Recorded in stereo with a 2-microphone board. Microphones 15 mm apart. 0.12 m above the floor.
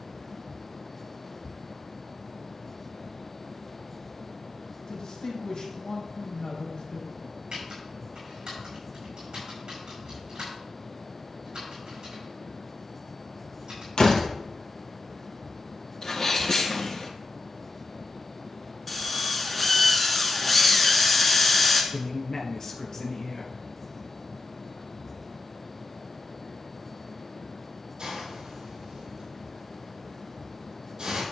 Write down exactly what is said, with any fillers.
To distinguish one from another is difficult. Manuscripts in here.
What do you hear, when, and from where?
4.9 s a man speaking: 50° left (ahead or behind), 4 m
7.5 s typing on a keyboard: 80° right, 5 m
14.0 s a door slam: 55° left (ahead or behind), 2.5 m
16.0 s a sneeze: 45° left (ahead or behind), 2 m
18.9 s a drill: 15° left (ahead or behind), 1.3 m
21.9 s a man speaking: 25° left (ahead or behind), 2 m
28.0 s a hiss: 70° right (ahead or behind), 4 m